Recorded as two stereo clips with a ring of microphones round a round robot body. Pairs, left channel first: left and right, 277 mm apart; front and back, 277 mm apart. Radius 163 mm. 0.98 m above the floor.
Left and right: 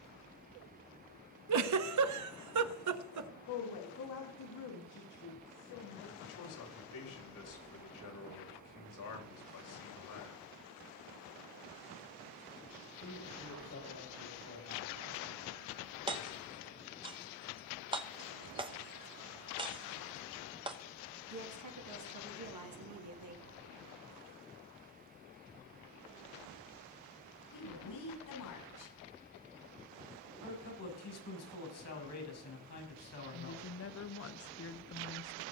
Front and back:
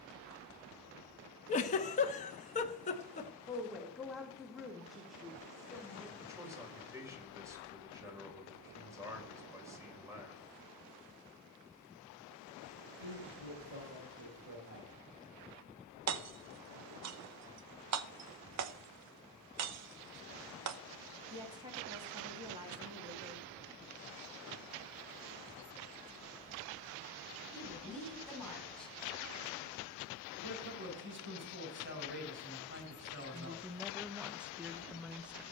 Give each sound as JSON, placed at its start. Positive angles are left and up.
{"t": 1.5, "sound": "a giggle", "azimuth_deg": -70, "distance_m": 1.1}
{"t": 3.5, "sound": "a woman speaking", "azimuth_deg": 90, "distance_m": 3.0}
{"t": 6.2, "sound": "a man speaking", "azimuth_deg": 100, "distance_m": 6.0}
{"t": 12.9, "sound": "a man speaking", "azimuth_deg": 140, "distance_m": 6.5}
{"t": 16.1, "sound": "hammering", "azimuth_deg": -160, "distance_m": 0.9}
{"t": 21.3, "sound": "a woman speaking", "azimuth_deg": -105, "distance_m": 2.0}
{"t": 27.5, "sound": "a woman speaking", "azimuth_deg": 85, "distance_m": 7.5}
{"t": 30.4, "sound": "a man speaking", "azimuth_deg": 130, "distance_m": 7.0}
{"t": 33.3, "sound": "a woman speaking", "azimuth_deg": 95, "distance_m": 1.0}